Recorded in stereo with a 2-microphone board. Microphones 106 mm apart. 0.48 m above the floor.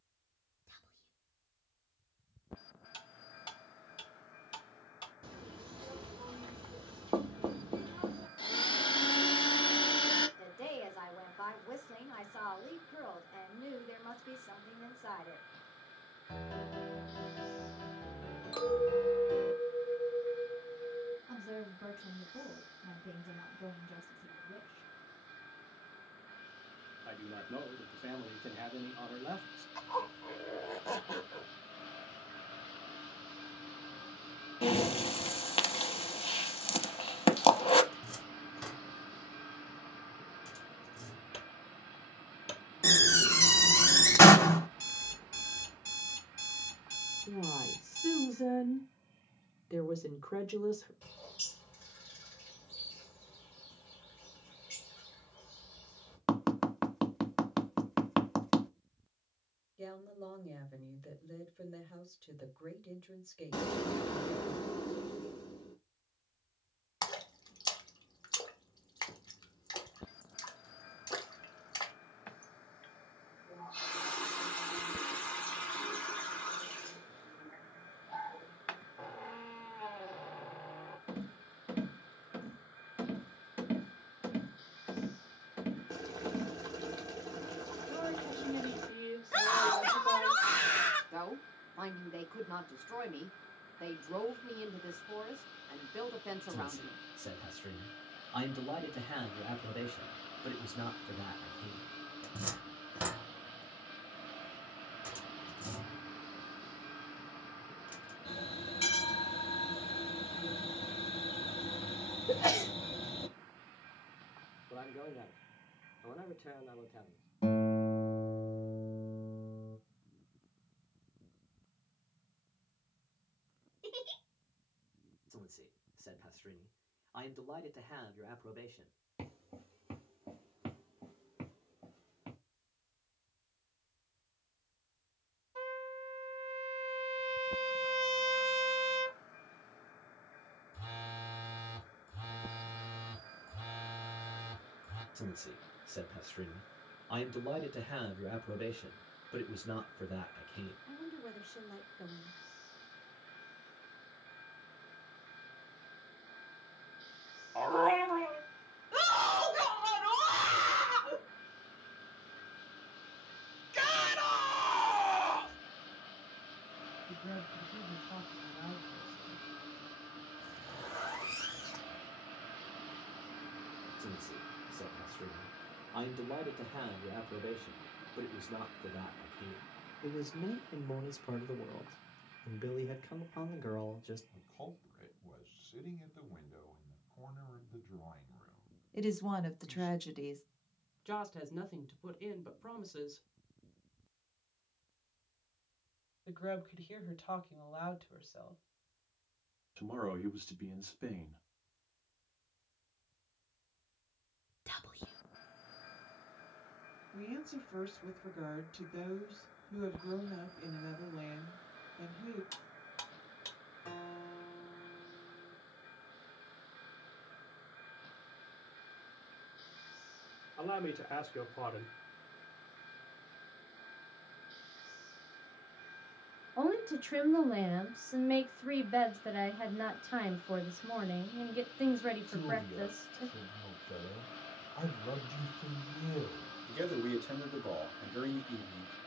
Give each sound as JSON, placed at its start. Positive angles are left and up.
{"t": 0.7, "sound": "whispering", "side_deg": -25, "distance_m": 1.0}
{"t": 2.9, "sound": "cutlery clinking", "side_deg": 45, "distance_m": 1.3}
{"t": 5.2, "sound": "knocking", "side_deg": -50, "distance_m": 0.8}
{"t": 8.4, "sound": "a blender", "side_deg": 50, "distance_m": 0.5}
{"t": 10.4, "sound": "a woman speaking", "side_deg": 30, "distance_m": 1.3}
{"t": 16.3, "sound": "a piano", "side_deg": 35, "distance_m": 1.9}
{"t": 18.5, "sound": "a clink", "side_deg": 45, "distance_m": 0.7}
{"t": 21.3, "sound": "a woman speaking", "side_deg": -30, "distance_m": 2.5}
{"t": 27.1, "sound": "a man speaking", "side_deg": -25, "distance_m": 0.7}
{"t": 29.8, "sound": "a zipper", "side_deg": 25, "distance_m": 0.7}
{"t": 34.6, "sound": "breathing", "side_deg": 65, "distance_m": 0.5}
{"t": 37.9, "sound": "a cupboard door", "side_deg": 5, "distance_m": 0.8}
{"t": 41.3, "sound": "a clunk", "side_deg": 70, "distance_m": 1.9}
{"t": 42.8, "sound": "a door slam", "side_deg": 25, "distance_m": 0.6}
{"t": 44.7, "sound": "an alarm clock", "side_deg": -35, "distance_m": 2.5}
{"t": 47.3, "sound": "a woman speaking", "side_deg": 5, "distance_m": 0.9}
{"t": 51.0, "sound": "a bird", "side_deg": 20, "distance_m": 1.6}
{"t": 56.3, "sound": "tapping", "side_deg": 0, "distance_m": 0.5}
{"t": 59.8, "sound": "a woman speaking", "side_deg": -25, "distance_m": 1.7}
{"t": 63.5, "sound": "an explosion", "side_deg": 45, "distance_m": 1.4}
{"t": 67.0, "sound": "a splash", "side_deg": 40, "distance_m": 0.7}
{"t": 72.3, "sound": "a running tap", "side_deg": 15, "distance_m": 0.8}
{"t": 79.0, "sound": "a squeak", "side_deg": 15, "distance_m": 0.9}
{"t": 81.1, "sound": "a rattle", "side_deg": -20, "distance_m": 1.1}
{"t": 85.9, "sound": "boiling", "side_deg": -35, "distance_m": 1.0}
{"t": 87.9, "sound": "a woman speaking", "side_deg": -40, "distance_m": 1.1}
{"t": 89.3, "sound": "a scream", "side_deg": 15, "distance_m": 0.8}
{"t": 91.1, "sound": "a woman speaking", "side_deg": -20, "distance_m": 1.0}
{"t": 96.5, "sound": "a man speaking", "side_deg": -55, "distance_m": 2.5}
{"t": 102.2, "sound": "a cupboard door", "side_deg": -15, "distance_m": 0.6}
{"t": 108.2, "sound": "a bell", "side_deg": 70, "distance_m": 0.5}
{"t": 112.3, "sound": "a sneeze", "side_deg": 30, "distance_m": 0.8}
{"t": 114.7, "sound": "a man speaking", "side_deg": 15, "distance_m": 0.8}
{"t": 117.4, "sound": "a guitar", "side_deg": 65, "distance_m": 0.7}
{"t": 123.8, "sound": "a giggle", "side_deg": -35, "distance_m": 1.8}
{"t": 125.3, "sound": "a man speaking", "side_deg": -25, "distance_m": 1.4}
{"t": 129.2, "sound": "footsteps", "side_deg": -65, "distance_m": 1.2}
{"t": 135.6, "sound": "a trumpet", "side_deg": -75, "distance_m": 0.7}
{"t": 140.7, "sound": "a phone buzzing", "side_deg": -25, "distance_m": 1.1}
{"t": 145.2, "sound": "a man speaking", "side_deg": -45, "distance_m": 2.5}
{"t": 150.9, "sound": "a woman speaking", "side_deg": 5, "distance_m": 1.0}
{"t": 157.6, "sound": "a dog barking", "side_deg": 5, "distance_m": 0.8}
{"t": 158.9, "sound": "a scream", "side_deg": -25, "distance_m": 1.9}
{"t": 163.7, "sound": "a shout", "side_deg": 0, "distance_m": 1.4}
{"t": 167.1, "sound": "a woman speaking", "side_deg": 45, "distance_m": 1.9}
{"t": 170.4, "sound": "a zipper", "side_deg": 35, "distance_m": 1.6}
{"t": 174.0, "sound": "a man speaking", "side_deg": -45, "distance_m": 0.9}
{"t": 180.0, "sound": "a man speaking", "side_deg": 35, "distance_m": 0.9}
{"t": 184.3, "sound": "a man speaking", "side_deg": 30, "distance_m": 2.0}
{"t": 188.9, "sound": "a woman speaking", "side_deg": 0, "distance_m": 0.8}
{"t": 191.1, "sound": "a woman speaking", "side_deg": -5, "distance_m": 1.3}
{"t": 196.3, "sound": "a woman speaking", "side_deg": 55, "distance_m": 2.0}
{"t": 199.8, "sound": "a man speaking", "side_deg": -15, "distance_m": 0.8}
{"t": 204.7, "sound": "whispering", "side_deg": 20, "distance_m": 0.7}
{"t": 207.1, "sound": "a woman speaking", "side_deg": -60, "distance_m": 2.5}
{"t": 212.5, "sound": "cutlery clinking", "side_deg": 25, "distance_m": 1.5}
{"t": 213.8, "sound": "a guitar", "side_deg": 20, "distance_m": 1.2}
{"t": 220.6, "sound": "a man speaking", "side_deg": 30, "distance_m": 0.9}
{"t": 226.6, "sound": "a woman speaking", "side_deg": -20, "distance_m": 0.8}
{"t": 232.3, "sound": "a man speaking", "side_deg": 45, "distance_m": 2.0}
{"t": 236.7, "sound": "a man speaking", "side_deg": -30, "distance_m": 2.0}